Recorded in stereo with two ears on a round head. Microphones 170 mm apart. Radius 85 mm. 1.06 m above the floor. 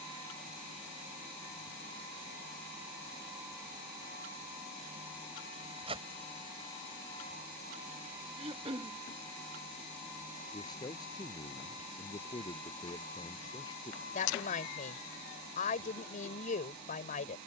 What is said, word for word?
The scouts convened and reported that they had found fresh... That reminds me, I didn't mean you by Midas.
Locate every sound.
5.9 s a whoosh: 30° right (ahead or behind)
8.4 s throat clearing: 30° right (ahead or behind)
10.5 s a man speaking: 20° left (ahead or behind)
14.2 s a woman speaking: 40° left (ahead or behind)